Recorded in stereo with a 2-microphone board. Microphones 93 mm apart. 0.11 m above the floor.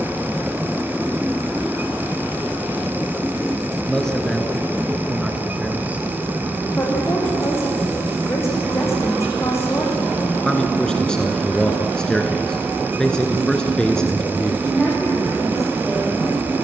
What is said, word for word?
Most of them do not take turns. For the fourth person, reach the destination Barcelona. Tommy pushed himself to walk up the staircase, facing the first base in his view.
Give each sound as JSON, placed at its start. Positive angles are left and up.
{"t": 3.9, "sound": "a man speaking", "side_deg": 10, "distance_m": 2.5}
{"t": 6.7, "sound": "a woman speaking", "side_deg": 30, "distance_m": 7.0}
{"t": 10.4, "sound": "a man speaking", "side_deg": 10, "distance_m": 1.5}
{"t": 14.7, "sound": "a woman speaking", "side_deg": 0, "distance_m": 4.5}